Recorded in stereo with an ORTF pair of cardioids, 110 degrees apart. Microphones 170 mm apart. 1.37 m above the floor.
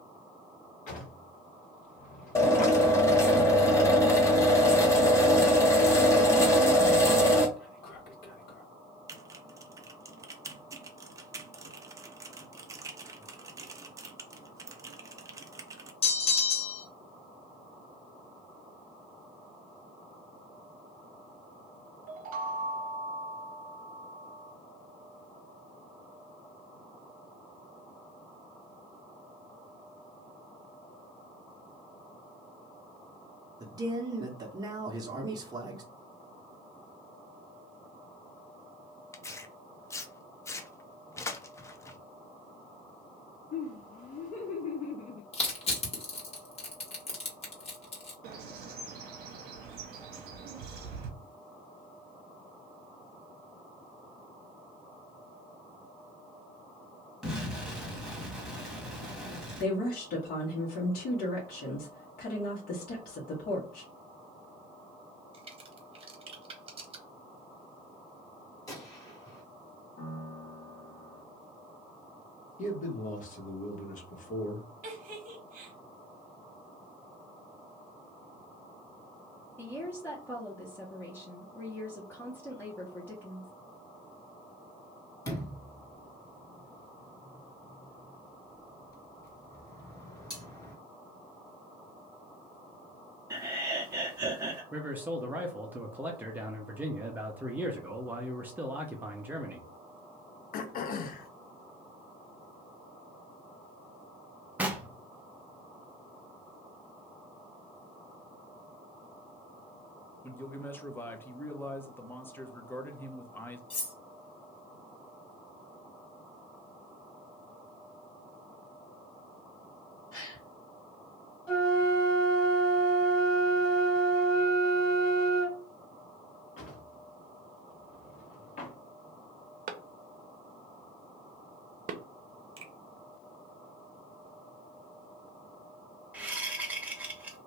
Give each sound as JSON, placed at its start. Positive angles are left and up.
{"t": 0.9, "sound": "a drawer", "azimuth_deg": 50, "distance_m": 1.6}
{"t": 2.4, "sound": "a drill", "azimuth_deg": 20, "distance_m": 1.3}
{"t": 7.6, "sound": "whispering", "azimuth_deg": 60, "distance_m": 1.7}
{"t": 9.1, "sound": "typing on a keyboard", "azimuth_deg": -20, "distance_m": 0.6}
{"t": 16.0, "sound": "a bell", "azimuth_deg": 35, "distance_m": 0.5}
{"t": 22.1, "sound": "a chime", "azimuth_deg": -55, "distance_m": 0.5}
{"t": 33.6, "sound": "a man speaking", "azimuth_deg": -20, "distance_m": 1.0}
{"t": 39.1, "sound": "tearing paper", "azimuth_deg": 15, "distance_m": 0.5}
{"t": 43.5, "sound": "laughter", "azimuth_deg": 45, "distance_m": 0.7}
{"t": 45.3, "sound": "crushing", "azimuth_deg": 35, "distance_m": 1.6}
{"t": 48.2, "sound": "a bird", "azimuth_deg": -65, "distance_m": 0.9}
{"t": 57.2, "sound": "an explosion", "azimuth_deg": 0, "distance_m": 1.5}
{"t": 59.6, "sound": "a woman speaking", "azimuth_deg": 60, "distance_m": 1.4}
{"t": 65.3, "sound": "a crack", "azimuth_deg": -35, "distance_m": 1.3}
{"t": 68.7, "sound": "a gunshot", "azimuth_deg": 20, "distance_m": 1.8}
{"t": 70.0, "sound": "a piano", "azimuth_deg": 60, "distance_m": 1.4}
{"t": 72.6, "sound": "a man speaking", "azimuth_deg": 50, "distance_m": 1.5}
{"t": 74.8, "sound": "a giggle", "azimuth_deg": -50, "distance_m": 1.2}
{"t": 79.6, "sound": "a woman speaking", "azimuth_deg": 10, "distance_m": 1.1}
{"t": 85.2, "sound": "a sliding door", "azimuth_deg": 20, "distance_m": 2.0}
{"t": 90.3, "sound": "cutlery clinking", "azimuth_deg": 20, "distance_m": 1.9}
{"t": 93.3, "sound": "laughter", "azimuth_deg": -15, "distance_m": 1.0}
{"t": 94.7, "sound": "a man speaking", "azimuth_deg": -10, "distance_m": 0.8}
{"t": 100.5, "sound": "throat clearing", "azimuth_deg": 55, "distance_m": 0.7}
{"t": 104.6, "sound": "knocking", "azimuth_deg": -10, "distance_m": 0.7}
{"t": 110.2, "sound": "a man speaking", "azimuth_deg": 10, "distance_m": 0.8}
{"t": 113.7, "sound": "cutlery clinking", "azimuth_deg": 35, "distance_m": 1.9}
{"t": 120.1, "sound": "a gasp", "azimuth_deg": 20, "distance_m": 1.9}
{"t": 121.5, "sound": "a flute", "azimuth_deg": 10, "distance_m": 1.7}
{"t": 126.6, "sound": "a drawer", "azimuth_deg": 45, "distance_m": 1.4}
{"t": 129.7, "sound": "a clap", "azimuth_deg": -55, "distance_m": 0.8}
{"t": 132.6, "sound": "a finger snap", "azimuth_deg": -30, "distance_m": 1.3}
{"t": 136.1, "sound": "a whoosh", "azimuth_deg": -10, "distance_m": 1.0}